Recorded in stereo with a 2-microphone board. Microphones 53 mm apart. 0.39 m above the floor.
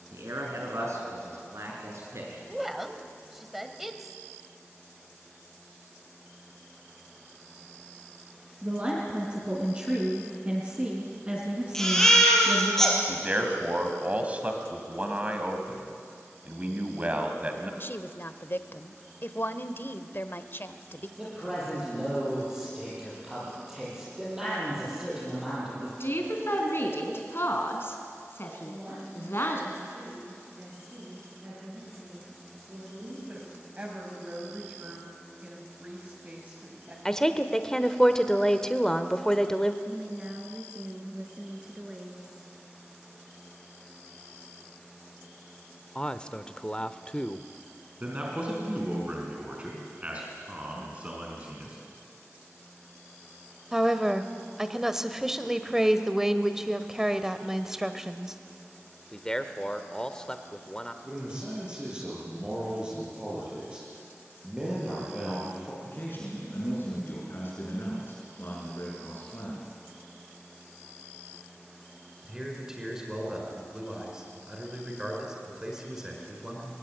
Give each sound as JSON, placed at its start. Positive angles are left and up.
{"t": 0.1, "sound": "a man speaking", "side_deg": -65, "distance_m": 5.5}
{"t": 2.5, "sound": "a woman speaking", "side_deg": -5, "distance_m": 1.7}
{"t": 8.6, "sound": "a woman speaking", "side_deg": -25, "distance_m": 3.5}
{"t": 11.7, "sound": "a baby crying", "side_deg": 5, "distance_m": 4.0}
{"t": 13.1, "sound": "a man speaking", "side_deg": -25, "distance_m": 3.0}
{"t": 17.8, "sound": "a woman speaking", "side_deg": 45, "distance_m": 1.1}
{"t": 21.2, "sound": "a man speaking", "side_deg": -10, "distance_m": 10.0}
{"t": 26.0, "sound": "a woman speaking", "side_deg": 45, "distance_m": 3.5}
{"t": 28.6, "sound": "a woman speaking", "side_deg": -35, "distance_m": 9.0}
{"t": 33.3, "sound": "a woman speaking", "side_deg": -30, "distance_m": 3.0}
{"t": 37.0, "sound": "a woman speaking", "side_deg": 10, "distance_m": 1.1}
{"t": 39.9, "sound": "a woman speaking", "side_deg": -15, "distance_m": 4.5}
{"t": 46.0, "sound": "a man speaking", "side_deg": 20, "distance_m": 0.8}
{"t": 48.0, "sound": "a man speaking", "side_deg": -25, "distance_m": 4.5}
{"t": 53.7, "sound": "a woman speaking", "side_deg": -10, "distance_m": 1.3}
{"t": 59.1, "sound": "a man speaking", "side_deg": 15, "distance_m": 1.2}
{"t": 61.0, "sound": "a man speaking", "side_deg": -20, "distance_m": 9.0}
{"t": 65.8, "sound": "a man speaking", "side_deg": 40, "distance_m": 5.5}
{"t": 72.2, "sound": "a man speaking", "side_deg": -10, "distance_m": 5.0}